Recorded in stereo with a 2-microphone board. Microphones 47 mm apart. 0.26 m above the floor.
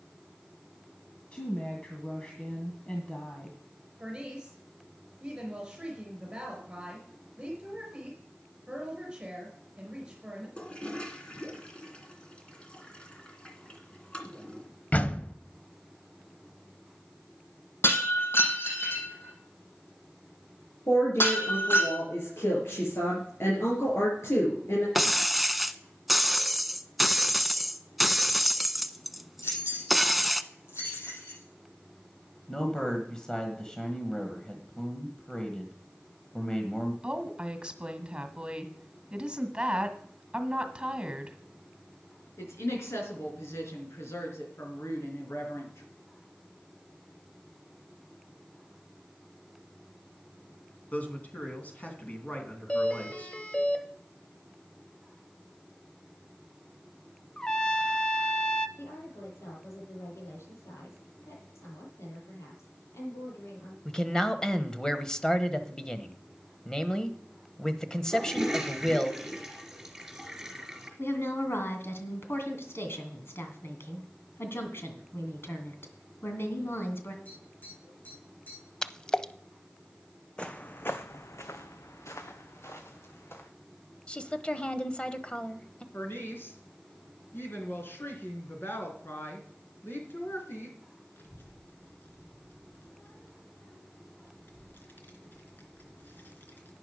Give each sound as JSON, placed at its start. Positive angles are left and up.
{"t": 1.3, "sound": "a woman speaking", "side_deg": 25, "distance_m": 1.9}
{"t": 4.0, "sound": "a woman speaking", "side_deg": -20, "distance_m": 5.0}
{"t": 10.6, "sound": "a toilet flushing", "side_deg": 20, "distance_m": 2.5}
{"t": 14.9, "sound": "a door slam", "side_deg": 30, "distance_m": 0.7}
{"t": 17.8, "sound": "breaking glass", "side_deg": 60, "distance_m": 5.0}
{"t": 20.9, "sound": "a woman speaking", "side_deg": 70, "distance_m": 5.5}
{"t": 24.9, "sound": "breaking glass", "side_deg": 0, "distance_m": 0.5}
{"t": 29.4, "sound": "keys jangling", "side_deg": 80, "distance_m": 7.0}
{"t": 32.5, "sound": "a man speaking", "side_deg": 15, "distance_m": 1.5}
{"t": 37.0, "sound": "a woman speaking", "side_deg": -20, "distance_m": 1.7}
{"t": 42.4, "sound": "a woman speaking", "side_deg": 70, "distance_m": 4.5}
{"t": 50.9, "sound": "a man speaking", "side_deg": 35, "distance_m": 3.0}
{"t": 52.7, "sound": "a doorbell", "side_deg": 25, "distance_m": 1.4}
{"t": 57.4, "sound": "a trumpet", "side_deg": 15, "distance_m": 0.6}
{"t": 58.8, "sound": "a woman speaking", "side_deg": 80, "distance_m": 7.5}
{"t": 63.9, "sound": "a man speaking", "side_deg": 10, "distance_m": 1.0}
{"t": 68.1, "sound": "a toilet flushing", "side_deg": -5, "distance_m": 2.5}
{"t": 71.0, "sound": "a woman speaking", "side_deg": 55, "distance_m": 2.5}
{"t": 77.2, "sound": "tapping", "side_deg": 35, "distance_m": 8.5}
{"t": 78.8, "sound": "a splash", "side_deg": 15, "distance_m": 0.5}
{"t": 80.4, "sound": "footsteps", "side_deg": 20, "distance_m": 1.1}
{"t": 84.1, "sound": "a woman speaking", "side_deg": 20, "distance_m": 1.0}
{"t": 85.9, "sound": "a woman speaking", "side_deg": 55, "distance_m": 3.0}
{"t": 91.2, "sound": "a child speaking", "side_deg": 45, "distance_m": 3.0}